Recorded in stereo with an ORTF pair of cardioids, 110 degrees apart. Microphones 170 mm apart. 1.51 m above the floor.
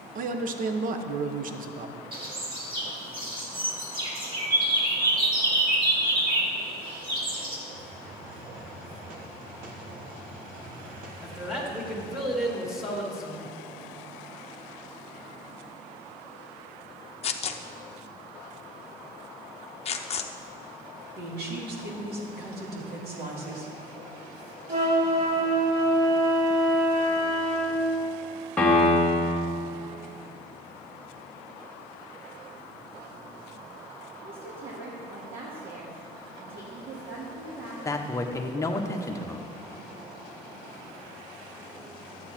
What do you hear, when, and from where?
0.1 s a man speaking: 55° right, 0.9 m
2.1 s a bird: 30° right, 2.5 m
7.7 s a hiss: 55° right, 1.9 m
11.2 s a man speaking: 5° right, 2 m
17.2 s tearing paper: 35° left, 0.7 m
21.2 s a woman speaking: 65° right, 2.5 m
24.7 s a flute: 45° right, 3 m
28.6 s a piano: 5° left, 1.8 m
34.2 s a woman speaking: 60° right, 2.5 m
37.9 s a man speaking: 20° left, 1.0 m